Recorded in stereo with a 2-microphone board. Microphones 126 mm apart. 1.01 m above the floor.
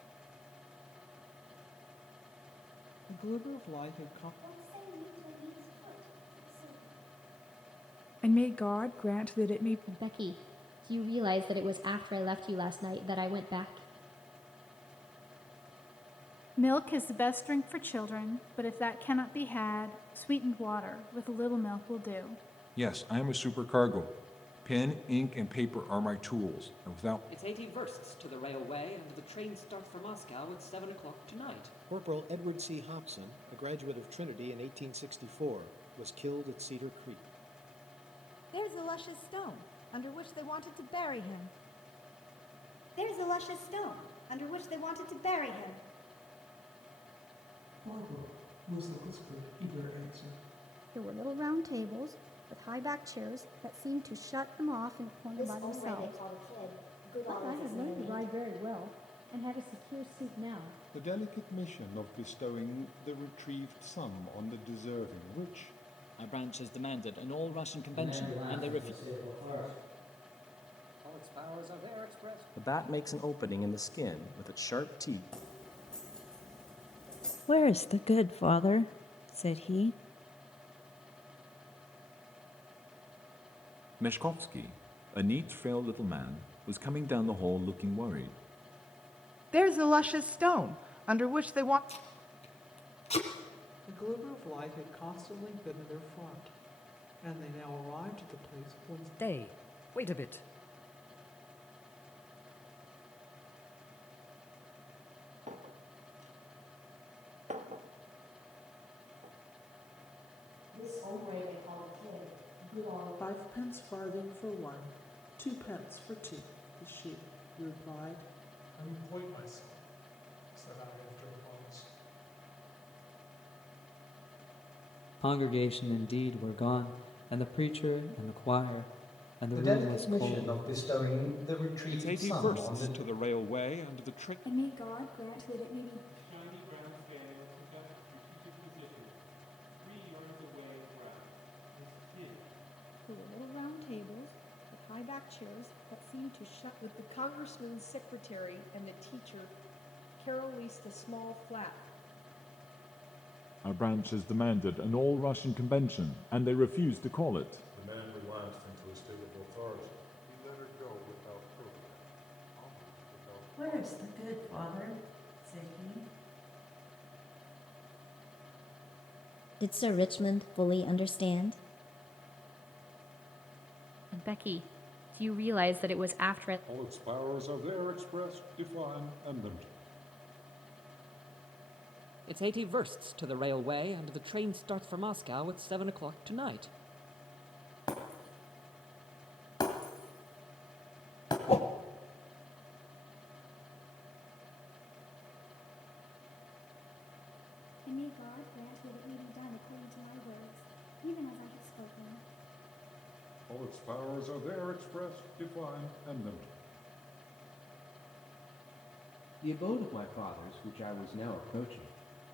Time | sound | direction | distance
3.1 | a woman speaking | 60° left (ahead or behind) | 1.3 m
4.4 | a woman speaking | 55° right (ahead or behind) | 6 m
8.2 | a woman speaking | 10° left (ahead or behind) | 0.8 m
9.9 | a woman speaking | 40° right (ahead or behind) | 0.9 m
16.6 | a woman speaking | 15° left (ahead or behind) | 1.2 m
22.8 | a man speaking | centre (ahead or behind) | 1.1 m
27.3 | a man speaking | 60° left (ahead or behind) | 2.5 m
31.9 | a man speaking | 65° right (ahead or behind) | 0.8 m
38.5 | a woman speaking | 45° left (ahead or behind) | 0.7 m
43.0 | a woman speaking | 70° left (ahead or behind) | 2.5 m
47.8 | a woman speaking | 55° right (ahead or behind) | 9 m
51.0 | a woman speaking | 30° right (ahead or behind) | 0.8 m
55.4 | a woman speaking | 75° left (ahead or behind) | 3 m
57.3 | a woman speaking | 40° right (ahead or behind) | 1.6 m
60.9 | a man speaking | 85° left | 1.1 m
66.2 | a man speaking | 70° left (ahead or behind) | 1.0 m
67.9 | a man speaking | 60° right (ahead or behind) | 9.5 m
71.0 | a man speaking | 45° right (ahead or behind) | 2 m
72.6 | a man speaking | 30° left (ahead or behind) | 1.0 m
75.3 | keys jangling | 5° left (ahead or behind) | 3 m
77.5 | a woman speaking | 60° left (ahead or behind) | 0.6 m
84.0 | a man speaking | 15° right (ahead or behind) | 1.0 m
89.5 | a woman speaking | 10° right (ahead or behind) | 0.6 m
91.9 | tape being pulled | 65° left (ahead or behind) | 3 m
93.9 | a woman speaking | 5° left (ahead or behind) | 3.5 m
99.2 | a man speaking | 20° left (ahead or behind) | 0.8 m
105.5 | a clink | 85° right | 1.1 m
110.7 | a woman speaking | 70° right (ahead or behind) | 7.5 m
113.2 | a woman speaking | 20° left (ahead or behind) | 2 m
118.8 | a man speaking | 30° left (ahead or behind) | 6 m
125.2 | a man speaking | 55° left (ahead or behind) | 1.4 m
129.6 | a man speaking | 30° left (ahead or behind) | 6 m
131.9 | a man speaking | 75° left (ahead or behind) | 0.9 m
134.4 | a woman speaking | 40° left (ahead or behind) | 2 m
136.1 | a man speaking | 80° right | 10 m
143.1 | a woman speaking | 60° left (ahead or behind) | 1.4 m
146.8 | a woman speaking | 65° left (ahead or behind) | 2 m
153.6 | a man speaking | 15° left (ahead or behind) | 0.5 m
157.7 | a man speaking | 35° right (ahead or behind) | 5.5 m
160.3 | a man speaking | 30° left (ahead or behind) | 4.5 m
163.6 | a woman speaking | centre (ahead or behind) | 8.5 m
169.6 | a woman speaking | 50° left (ahead or behind) | 0.7 m
174.1 | a woman speaking | 15° right (ahead or behind) | 0.6 m
176.7 | a man speaking | 60° right (ahead or behind) | 1.9 m
182.3 | a man speaking | 45° right (ahead or behind) | 0.6 m
187.9 | breaking glass | 35° left (ahead or behind) | 2.5 m
191.5 | a whoosh | 55° left (ahead or behind) | 1.8 m
197.9 | a woman speaking | 80° left | 1.9 m
203.5 | a man speaking | 10° left (ahead or behind) | 2 m
209.4 | a man speaking | 60° left (ahead or behind) | 1.8 m